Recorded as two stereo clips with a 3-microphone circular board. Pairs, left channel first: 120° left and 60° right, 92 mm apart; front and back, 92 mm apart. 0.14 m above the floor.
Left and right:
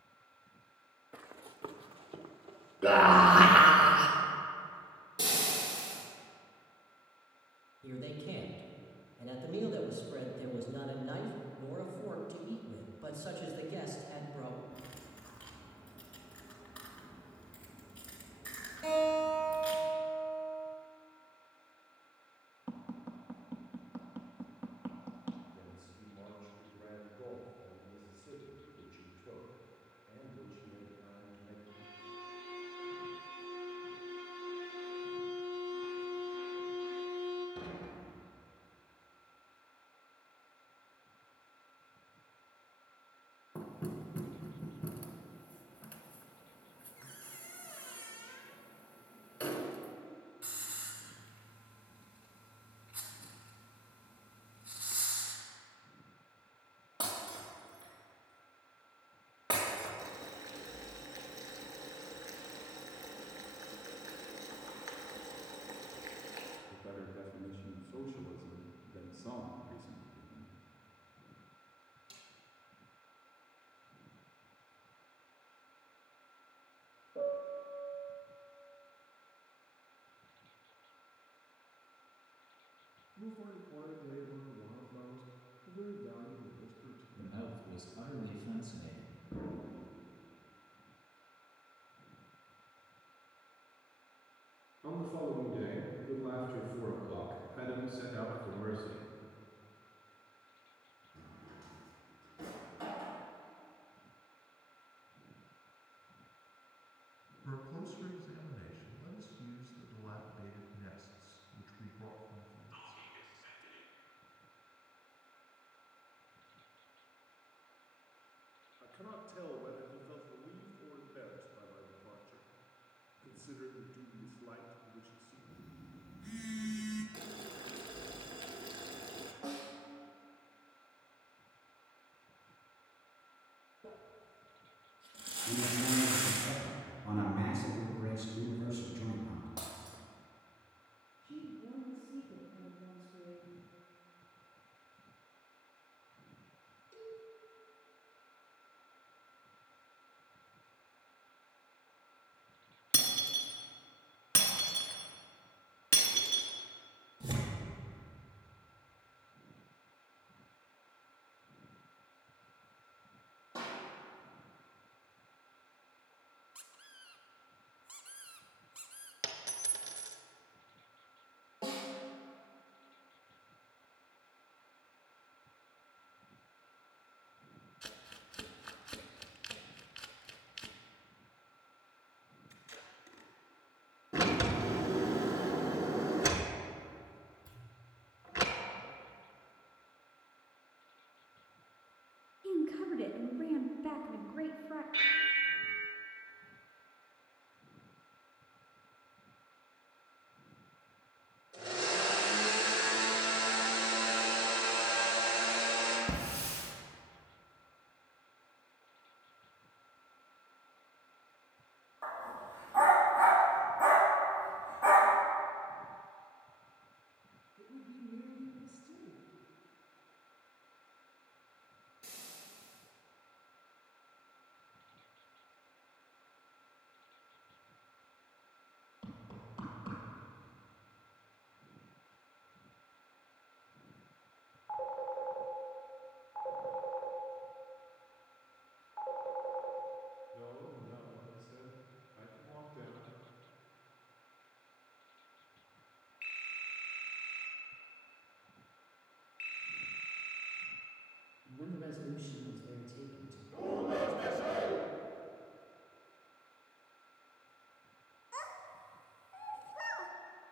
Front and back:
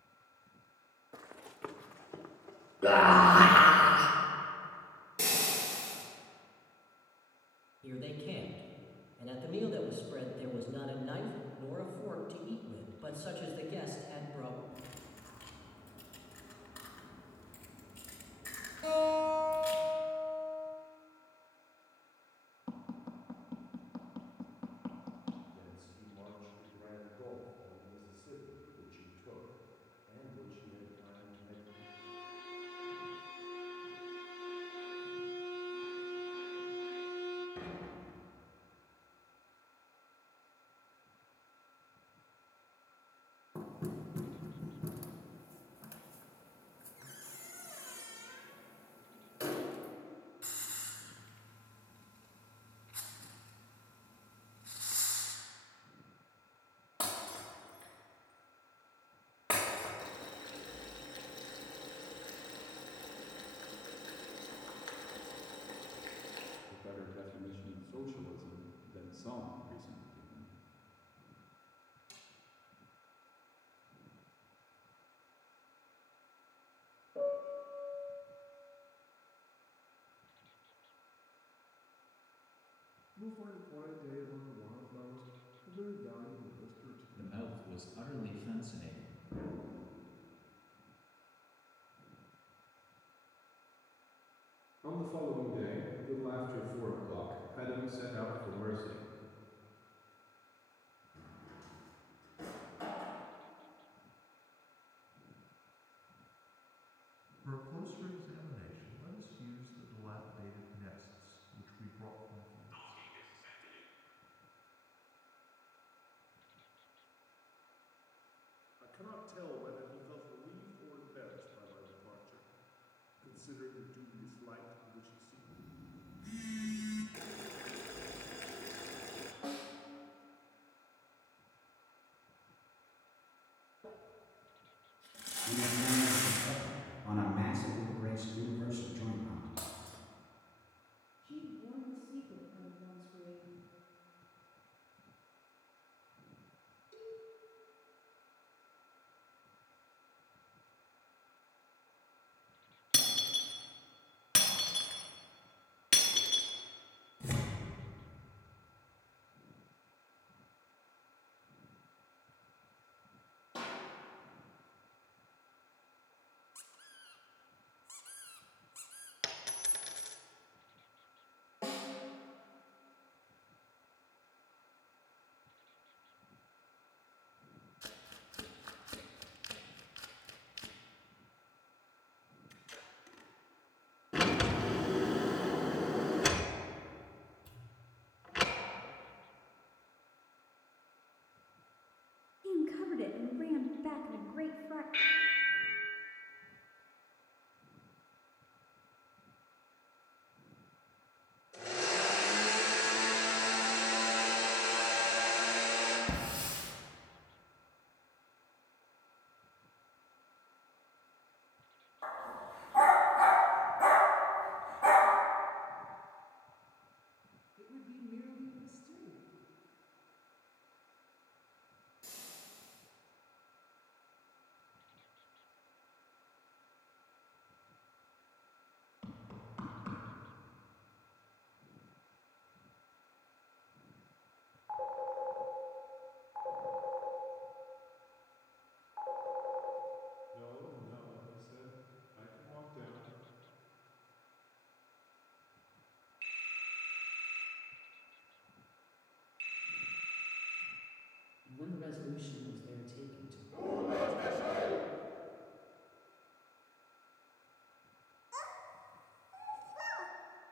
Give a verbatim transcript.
Here they camped, and at the meal that was spread there was not a knife nor a fork to eat with, but such as the guest had brought. Definition of socialism than some recently given. You'll find a quiet day among the wildflowers a very valuable whisper to the mouth was utterly fascinating. On the following day, a little after four o'clock, Adam set out for Mercy. For a closer examination, let us use the dilapidated nests which we brought from France. I cannot tell whether he felt relieved or embarrassed by my departure, considering the dubious light in which he seemed. He was on a massive embrace universal joint mount. She won the secret of one's creating. It and ran back in a great fright. It would be merely a mistake. When the resolution was there taken to Who is missing?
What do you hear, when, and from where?
1.1 s running footsteps: 135° right, 0.5 m; by 3.2 s 45° right, 1.7 m
2.8 s a scream: 5° left, 1.5 m
5.2 s frying: 80° right, 2.5 m
7.8 s a man speaking: 60° right, 1.5 m
14.7 s cutlery clinking: 50° left, 1.2 m
18.8 s a guitar: 25° left, 3 m
22.7 s tapping: 5° right, 0.6 m
25.6 s a man speaking: 15° left, 2.5 m
31.7 s a violin: 25° right, 3 m
37.6 s dishes clattering: 60° right, 1.6 m
43.5 s knocking: 170° left, 0.9 m
50.4 s a hiss: 45° right, 1.4 m
57.0 s breaking glass: 20° right, 3 m
60.0 s boiling: 15° right, 0.9 m
66.7 s a man speaking: 10° right, 1.5 m
72.1 s a snare drum: 70° right, 1.8 m
77.2 s a piano: 75° right, 2.0 m
83.2 s a man speaking: 85° right, 2 m
87.2 s a man speaking: 75° right, 1.9 m
89.3 s an explosion: 75° left, 1.0 m
94.8 s a man speaking: 5° left, 1.7 m
101.1 s a drawer: 35° right, 1.2 m
107.5 s a man speaking: 140° left, 1.3 m
112.7 s whispering: 15° left, 1.2 m
118.8 s a man speaking: 20° right, 1.3 m
125.5 s a phone buzzing: 30° left, 1.1 m
127.1 s boiling: 65° right, 0.7 m
129.4 s a snare drum: 10° right, 2 m
133.8 s crumpling: 70° right, 2.5 m
135.5 s a man speaking: 30° right, 2.0 m
139.6 s breaking glass: 15° right, 1.9 m
141.2 s a woman speaking: 10° right, 2.5 m
146.9 s a cowbell: 55° left, 1.7 m
152.9 s breaking glass: 75° left, 1.1 m
157.2 s tearing paper: 55° right, 2 m
163.6 s a clap: 15° right, 3 m
166.6 s a squeak: 5° right, 0.6 m
169.2 s a dropped coin: 100° right, 0.7 m
171.6 s a snare drum: 55° right, 1.6 m
177.8 s crumpling: 165° right, 0.6 m
182.5 s tape being pulled: 90° right, 1.2 m
184.1 s a sliding door: 90° right, 0.5 m
187.4 s a pop: 10° right, 1.2 m
192.4 s a woman speaking: straight ahead, 1.2 m
194.9 s a bell: 70° right, 2.5 m
201.5 s a blender: 45° right, 2.5 m
206.1 s a hiss: 50° left, 1.7 m
212.0 s a dog barking: straight ahead, 1.6 m
217.6 s a woman speaking: 75° right, 2.5 m
222.0 s frying: 40° left, 3 m
229.0 s knocking: 60° right, 2.5 m
234.7 s a phone ringing: 165° left, 0.9 m
240.3 s a man speaking: 5° left, 2.5 m
246.2 s a phone ringing: 15° left, 1.5 m
251.4 s a man speaking: 10° right, 2.5 m
253.5 s a shout: 25° left, 1.8 m
258.3 s a child speaking: 175° left, 0.8 m